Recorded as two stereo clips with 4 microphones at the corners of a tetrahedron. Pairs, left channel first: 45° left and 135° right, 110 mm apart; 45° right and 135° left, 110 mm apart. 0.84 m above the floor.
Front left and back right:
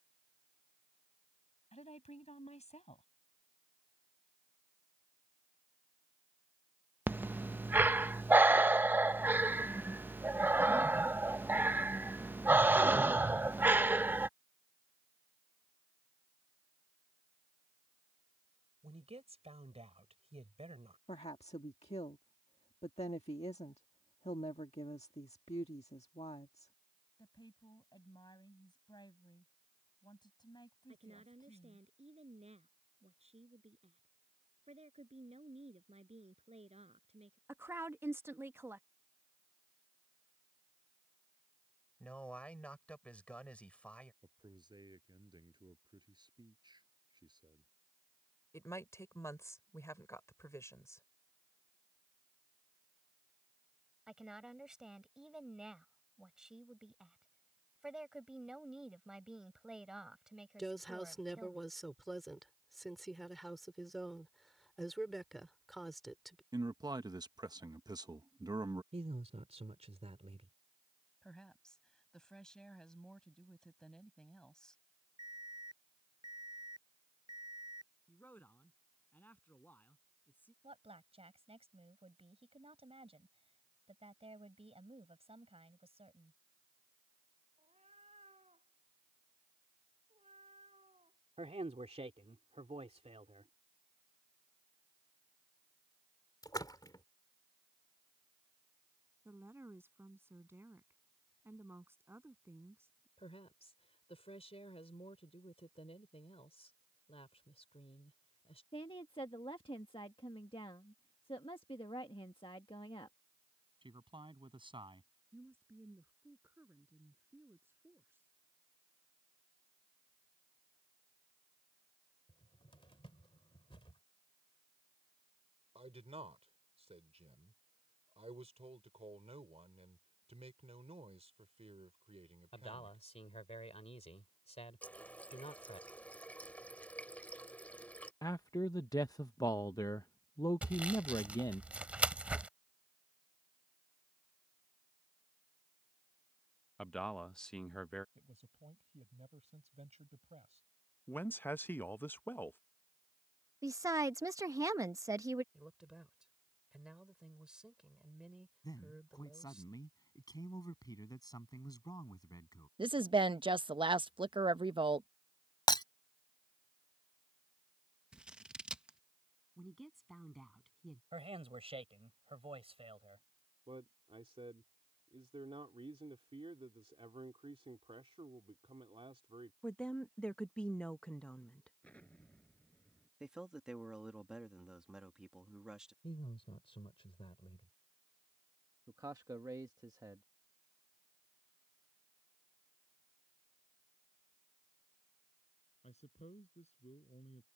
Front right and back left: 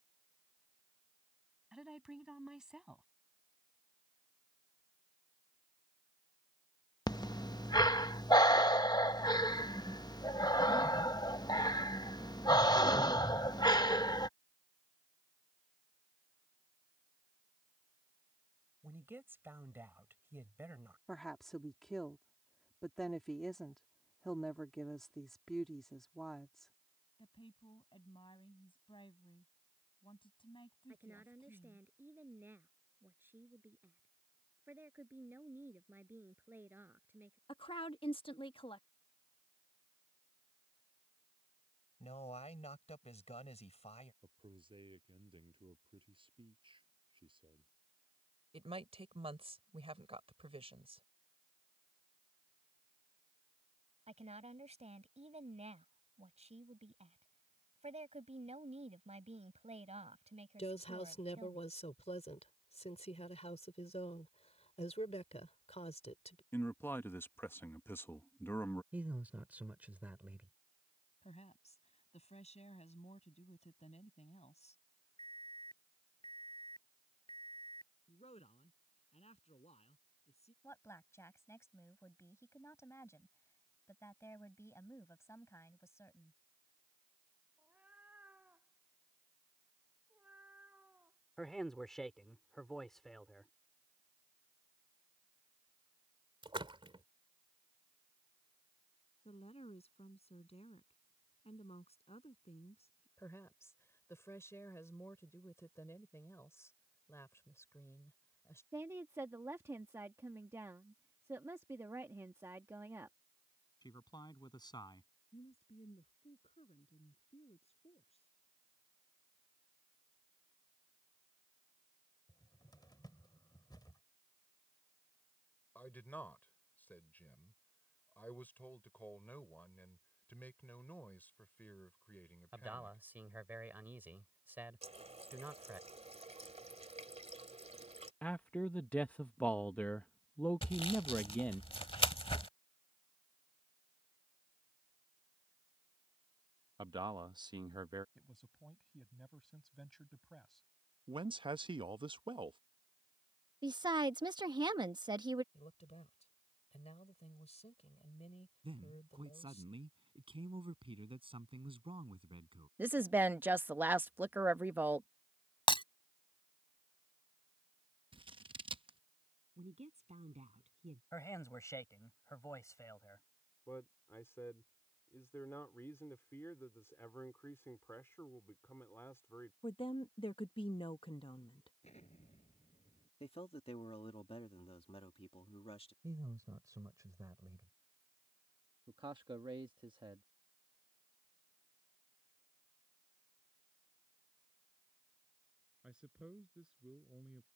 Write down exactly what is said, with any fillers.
How did I bring it on myself? When he gets found out, he had better not. Perhaps he'll be killed, but then if he isn't, he'll never give us these beauties as wives. The people, admiring his bravery, wanted to make Frithiof king. I cannot understand even now what she would be at, for there could be no need of my being played off to make a crowd instantly collect. No, I knocked up his gun as he fired. A prosaic ending to a pretty speech, she said. It might take months. We haven't got the provisions. I cannot understand even now what she would be at, for there could be no need of my being played off to make her. Joe's house never was so pleasant since he had a house of his own, as Rebecca caused it to be. In reply to this pressing epistle, Durham. He knows not so much as that, lady. Perhaps the fresh air has more to do with it than anything else. He rode on, and after a while, it seemed. What Blackjack's next move would be, he could not imagine, but that there would be a move of some kind was certain. Her hands were shaking, her voice failed her. The letter is from Sir Derek, and amongst other things. Perhaps the fresh air has more to do with it than anything else, laughed Miss Green. As Sandy had said the left-hand side coming down, so it must be the right-hand side going up. She replied with a sigh. You must be in the full current and feel its force. I did not, said Jim. I was told to call no one and to make no noise for fear of creating a Abdallah, panic. Seeing her very uneasy, said, Do not fret. After the death of Balder, Loki never again. Abdallah, seeing her very... It was a point he had never since ventured to press. Whence has he all this wealth? Besides, Mister Hammond said he would... He looked about, and now the thing was sinking, and Minnie then, heard the quite suddenly, it came over Peter that something was wrong with Redcoat. This has been just the last flicker of revolt. When he gets found out, he had... Her hands were shaking, her voice failed her. But, I said, is there not reason to fear that this ever-increasing pressure will become at last very... For them, there could be no condonement. They felt that they were a little better than those meadow people who rushed... He knows not so much as that, lady. Lukashka raised his head. I suppose this will only...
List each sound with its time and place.
1.7 s a woman speaking: 50° left
7.1 s breathing: 70° right
18.8 s a woman speaking: 155° right
21.1 s a woman speaking: 40° left
27.2 s a woman speaking: 5° right
30.9 s a woman speaking: 155° right
37.5 s a woman speaking: 70° right
42.0 s a man speaking: 35° right
44.2 s a man speaking: 175° left
48.5 s a woman speaking: 110° left
54.1 s a woman speaking: 140° left
60.6 s a woman speaking: 45° right
66.5 s a man speaking: 105° right
68.9 s a man speaking: 150° right
71.2 s a woman speaking: 40° right
75.2 s an alarm: 85° right
78.1 s a man speaking: 30° right
80.6 s a woman speaking: 110° right
87.6 s a cat meowing: 150° right
91.4 s a man speaking: 130° right
96.4 s a splash: 100° left
99.2 s a woman speaking: 65° right
103.2 s a woman speaking: 20° left
108.7 s a woman speaking: 75° left
113.8 s a man speaking: 95° right
115.3 s a woman speaking: 65° right
122.3 s a cupboard door: 10° left
125.8 s a man speaking: 120° right
132.5 s a man speaking: 65° left
134.8 s a running tap: 120° left
138.2 s a man speaking: 20° left
140.6 s sawing: 60° right
146.8 s a man speaking: 125° left
148.2 s a man speaking: 130° right
151.1 s a man speaking: 115° left
153.6 s a woman speaking: 170° left
155.5 s a man speaking: 55° right
158.6 s a man speaking: 100° left
162.8 s a woman speaking: 155° right
165.7 s breaking glass: 5° right
168.1 s scissors: 145° left
169.6 s a woman speaking: 135° left
171.1 s a man speaking: 105° right
173.7 s a man speaking: 110° right
179.6 s a woman speaking: 35° right
181.8 s an explosion: 35° right
183.2 s a man speaking: 55° right
186.0 s a man speaking: 75° left
188.9 s a man speaking: 170° left
195.8 s a man speaking: 55° left